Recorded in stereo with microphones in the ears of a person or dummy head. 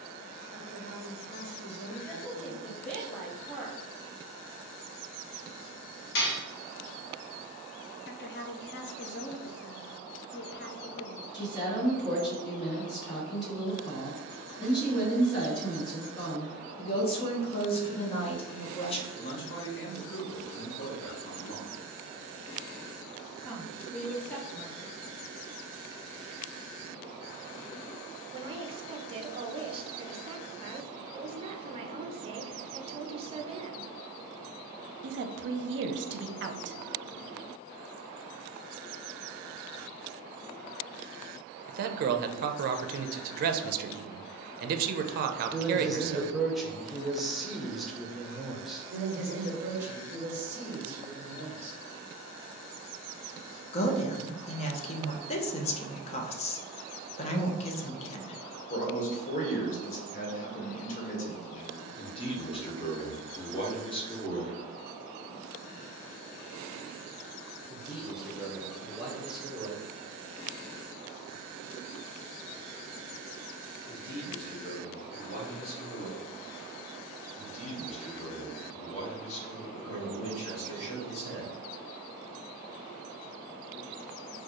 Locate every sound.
0.5 s a woman speaking: 55° left (ahead or behind), 1.2 m
1.9 s a woman speaking: 10° left (ahead or behind), 1.0 m
6.2 s dishes clattering: 65° left (ahead or behind), 1.3 m
8.1 s a woman speaking: 55° left (ahead or behind), 0.5 m
11.3 s a woman speaking: 15° left (ahead or behind), 2.0 m
16.8 s a woman speaking: 30° left (ahead or behind), 0.8 m
19.2 s a man speaking: 65° left (ahead or behind), 1.1 m
23.4 s a woman speaking: 5° left (ahead or behind), 1.5 m
28.3 s a woman speaking: 35° right (ahead or behind), 0.7 m
35.0 s a woman speaking: 55° right (ahead or behind), 0.5 m
41.7 s a man speaking: 60° right (ahead or behind), 0.6 m
45.5 s a man speaking: centre (ahead or behind), 0.6 m
48.9 s a man speaking: 15° right (ahead or behind), 1.8 m
53.7 s a woman speaking: 35° left (ahead or behind), 0.8 m
58.7 s a man speaking: 45° left (ahead or behind), 1.3 m
62.0 s a man speaking: 30° left (ahead or behind), 0.8 m
67.7 s a man speaking: centre (ahead or behind), 0.7 m
73.9 s a man speaking: 55° left (ahead or behind), 1.6 m
77.3 s a man speaking: 35° left (ahead or behind), 1.4 m
79.7 s a man speaking: 75° left (ahead or behind), 1.3 m